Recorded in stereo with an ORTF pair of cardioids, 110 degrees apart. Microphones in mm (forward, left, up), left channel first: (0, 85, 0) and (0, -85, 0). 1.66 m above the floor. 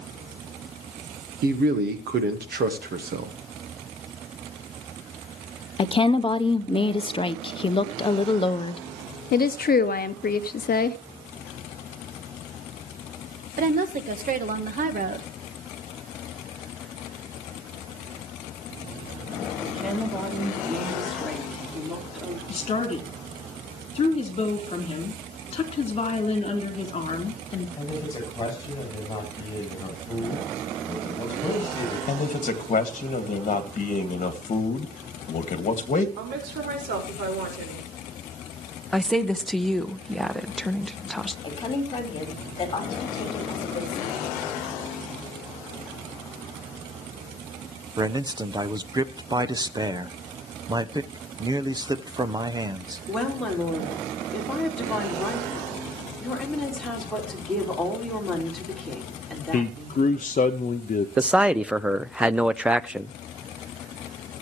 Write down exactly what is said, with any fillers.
He really couldn't trust herself. Again the body made a strike. He looked a little lowered. It is true, I am grieved to say. But I mostly go straight along the high road. Again the body made a strike. He looked a little. He started, threw his bow from him, tucked his violin under his arm, and... And if it's a question of there not being enough food... And if it's a question of there not being enough food, look at what's waiting. I'll mix for myself if I want to. I say this to you, he added, turning to Natasha. A cunning guardian that ought to be taken as a blessing. For an instant I was gripped by despair. My pick nearly slipped from my hands. Well, my lord, if I have divined rightly, your eminence has but to give all your money to the king, and that... He grew suddenly big. Society for her had no attraction.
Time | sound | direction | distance
1.4 | a man speaking | 70° right | 1.6 m
5.8 | a woman speaking | 30° left | 0.9 m
9.3 | a woman speaking | 65° left | 0.8 m
13.6 | a woman speaking | 55° right | 1.6 m
19.6 | a woman speaking | 5° right | 4 m
22.5 | a woman speaking | 40° left | 3.5 m
27.8 | a man speaking | 20° left | 8.5 m
32.1 | a man speaking | 50° left | 2.0 m
36.2 | a woman speaking | 70° right | 5 m
38.9 | a woman speaking | 5° left | 1.1 m
41.4 | a woman speaking | 30° left | 4.5 m
48.0 | a man speaking | 25° right | 0.9 m
53.1 | a woman speaking | 5° left | 5 m
59.5 | a man speaking | 55° left | 0.5 m
61.2 | a man speaking | 5° right | 0.5 m